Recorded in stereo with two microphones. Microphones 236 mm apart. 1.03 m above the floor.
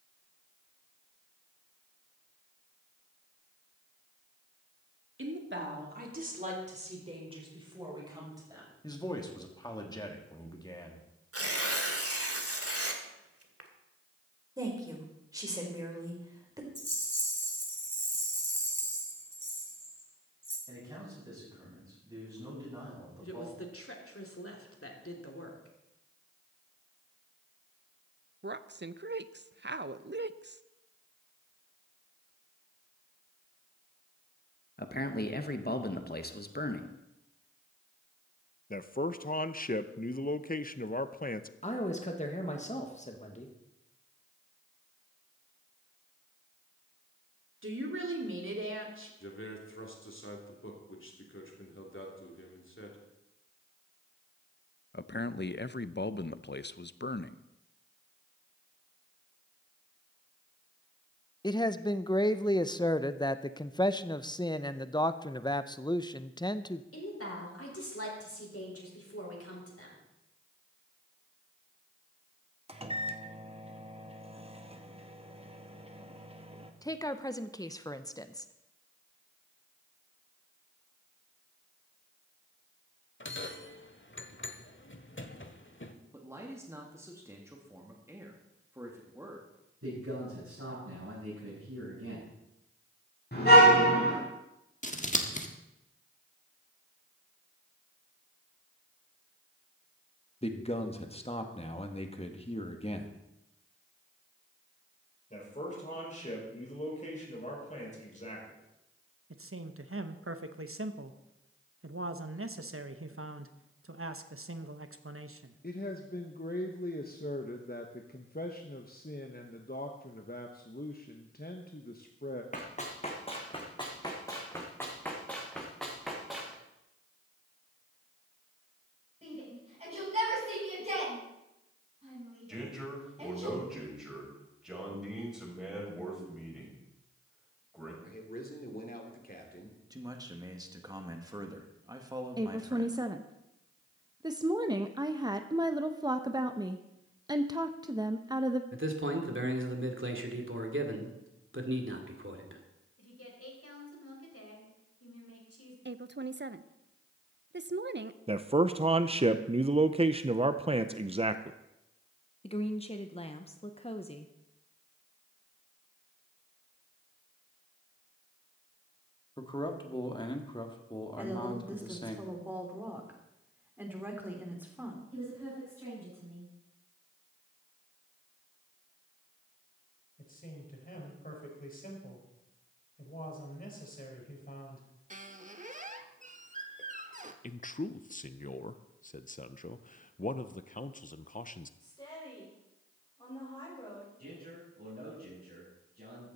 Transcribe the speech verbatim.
In the battle, I dislike to see dangers before we come to them. His voice was apologetic when he began. Thank you, she said wearily. But in accounts of this occurrence, there is no denial of the It was the treacherous left that did the work. Rocks and creeks, how it leaks. Apparently every bulb in the place was burning. That first Han ship knew the location of our plants. I always cut their hair myself, said Wendy. Do you really mean it, Aunt? Javert thrust aside the book which the coachman held out to him and said, apparently every bulb in the place was burning. It has been gravely asserted that the confession of sin and the doctrine of absolution tend to... In battle, I dislike to see dangers before we come to them. Take our present case, for instance. But light is not the substantial form of air, for if it were, the guns had stopped now and they could hear again. The guns had stopped now and they could hear again. That first Han ship knew the location of our plants exactly. It seemed to him perfectly simple. It was unnecessary, he found, to ask a single explanation. It has been gravely asserted that the confession of sin and the doctrine of absolution tend to the spread. And you'll never see me again! Finally. Ginger or no ginger, John Dean's a man worth meeting. Great. I had risen and went out with the captain. Too much amazed to comment further. I followed April my April twenty-seventh. This morning I had my little flock about me, and talked to them out of the... At this point, the bearings of the mid-glacier depot are given, but need not be quoted. If you get eight gallons of milk a day, you may make cheese... April twenty-seventh. This morning... That first Han ship knew the location of our plants exactly. The green-shaded lamps look cozy. For corruptible and incorruptible are not the same. From a walled rock, and directly in its front. He was a perfect stranger to me. It seemed to him perfectly simple. It was unnecessary, he found. In truth, Signor, said Sancho, one of the counsels and cautions... Steady! On the high road. Ginger or no ginger, John...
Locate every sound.
5.2 s a woman speaking: 60° right (ahead or behind), 2.5 m; by 8.7 s 15° right (ahead or behind), 6.5 m
8.8 s a man speaking: 15° left (ahead or behind), 1.7 m
11.3 s tearing paper: 75° right (ahead or behind), 1.9 m
14.6 s a woman speaking: 15° right (ahead or behind), 3.5 m
16.8 s a rattle: 10° left (ahead or behind), 5.5 m
20.7 s a man speaking: 15° right (ahead or behind), 9.5 m
23.2 s a woman speaking: 70° left (ahead or behind), 2.5 m
28.4 s a woman speaking: 50° right (ahead or behind), 0.6 m
34.8 s a man speaking: 45° left (ahead or behind), 1.1 m
38.7 s a man speaking: 40° left (ahead or behind), 0.6 m
41.6 s a man speaking: 30° left (ahead or behind), 1.4 m
47.6 s a woman speaking: 60° right (ahead or behind), 2.5 m
49.2 s a man speaking: 60° left (ahead or behind), 3 m
54.9 s a man speaking: 50° left (ahead or behind), 0.5 m
61.4 s a man speaking: 20° left (ahead or behind), 0.6 m
66.9 s a woman speaking: 75° left (ahead or behind), 4.5 m
72.7 s a microwave: 25° right (ahead or behind), 1.2 m
76.8 s a woman speaking: 15° left (ahead or behind), 0.8 m
83.2 s a bell: 55° left (ahead or behind), 1.1 m
86.1 s a man speaking: 10° right (ahead or behind), 1.8 m
89.8 s a man speaking: 80° right, 8 m
93.3 s a car horn: 45° left (ahead or behind), 4.5 m
94.8 s scissors: 30° left (ahead or behind), 1.4 m
100.4 s a man speaking: 25° left (ahead or behind), 1.5 m
105.3 s a man speaking: 30° left (ahead or behind), 5 m
109.3 s a man speaking: 65° right (ahead or behind), 1.1 m
115.6 s a man speaking: 40° left (ahead or behind), 1.0 m
122.5 s running footsteps: 35° left (ahead or behind), 3 m; by 126.6 s 5° right (ahead or behind), 4 m
129.2 s a shout: 30° right (ahead or behind), 9 m
132.5 s a man speaking: centre (ahead or behind), 6 m
138.0 s a man speaking: 40° left (ahead or behind), 2.5 m
139.9 s a man speaking: 15° right (ahead or behind), 1.8 m
142.4 s a woman speaking: 15° right (ahead or behind), 0.7 m
148.7 s a man speaking: 60° right (ahead or behind), 2.5 m
153.0 s a woman speaking: 85° left, 4 m
155.8 s a woman speaking: 50° right (ahead or behind), 0.6 m
158.3 s a man speaking: 25° right (ahead or behind), 0.5 m
162.4 s a woman speaking: 25° left (ahead or behind), 0.8 m
169.4 s a man speaking: 20° left (ahead or behind), 1.7 m
171.2 s a woman speaking: 10° right (ahead or behind), 3 m
175.1 s a woman speaking: 10° right (ahead or behind), 8.5 m
180.2 s a man speaking: 40° left (ahead or behind), 4 m
185.1 s a squeak: 30° right (ahead or behind), 1.0 m
187.4 s a man speaking: 35° left (ahead or behind), 0.6 m
191.8 s a woman speaking: 20° left (ahead or behind), 5 m
194.2 s a man speaking: 40° right (ahead or behind), 7 m